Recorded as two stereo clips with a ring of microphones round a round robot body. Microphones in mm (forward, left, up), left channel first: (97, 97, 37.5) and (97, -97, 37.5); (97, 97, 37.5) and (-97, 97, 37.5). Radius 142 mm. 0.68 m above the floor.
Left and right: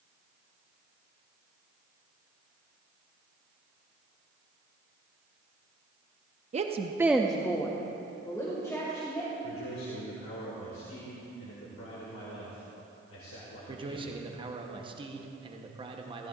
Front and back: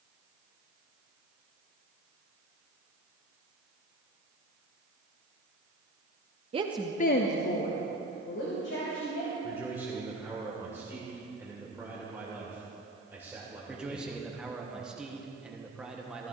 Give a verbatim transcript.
It's Ben's boy. The little chap she hit? Rejoicing in the power of my steed and in the pride of my life.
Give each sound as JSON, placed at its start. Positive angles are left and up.
{"t": 6.5, "sound": "a woman speaking", "azimuth_deg": -135, "distance_m": 0.6}
{"t": 9.4, "sound": "a man speaking", "azimuth_deg": 100, "distance_m": 2.0}
{"t": 13.7, "sound": "a man speaking", "azimuth_deg": -100, "distance_m": 1.0}